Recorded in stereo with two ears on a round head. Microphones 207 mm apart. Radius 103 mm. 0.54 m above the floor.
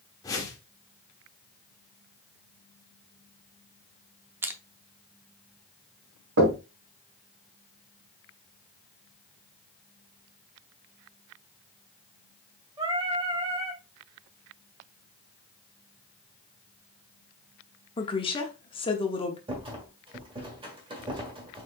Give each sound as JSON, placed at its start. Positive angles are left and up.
{"t": 0.2, "sound": "a whoosh", "side_deg": 15, "distance_m": 0.9}
{"t": 4.4, "sound": "crushing", "side_deg": -10, "distance_m": 0.5}
{"t": 6.4, "sound": "knocking", "side_deg": -70, "distance_m": 1.8}
{"t": 12.8, "sound": "singing", "side_deg": -20, "distance_m": 1.2}
{"t": 18.0, "sound": "a woman speaking", "side_deg": 25, "distance_m": 0.9}
{"t": 19.5, "sound": "a rattle", "side_deg": -25, "distance_m": 1.4}